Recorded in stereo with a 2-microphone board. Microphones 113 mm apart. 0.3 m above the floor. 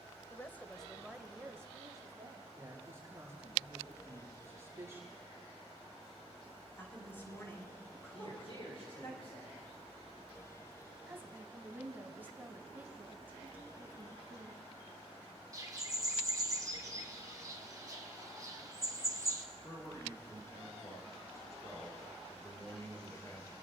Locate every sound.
0.3 s a woman speaking: 25° left (ahead or behind), 1.0 m; by 2.5 s 40° right (ahead or behind), 1.5 m
2.6 s a woman speaking: 25° right (ahead or behind), 4.5 m
6.8 s a woman speaking: 20° left (ahead or behind), 5.5 m
8.1 s a man speaking: 55° left (ahead or behind), 10 m
11.1 s a woman speaking: 20° right (ahead or behind), 1.9 m
15.5 s a bird: 30° right (ahead or behind), 1.6 m
19.6 s a man speaking: 30° left (ahead or behind), 6.5 m